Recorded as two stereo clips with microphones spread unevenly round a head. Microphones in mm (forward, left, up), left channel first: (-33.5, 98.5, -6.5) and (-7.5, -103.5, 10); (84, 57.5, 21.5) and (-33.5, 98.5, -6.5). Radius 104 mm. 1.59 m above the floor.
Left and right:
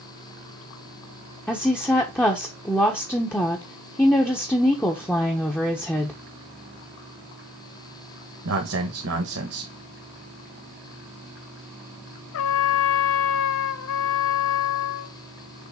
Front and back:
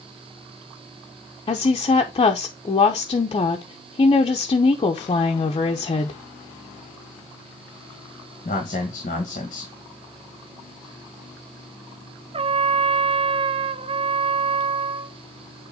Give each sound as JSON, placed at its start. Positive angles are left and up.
{"t": 1.5, "sound": "a woman speaking", "azimuth_deg": 15, "distance_m": 0.8}
{"t": 8.4, "sound": "a man speaking", "azimuth_deg": -65, "distance_m": 1.4}
{"t": 12.3, "sound": "a trumpet", "azimuth_deg": 115, "distance_m": 0.5}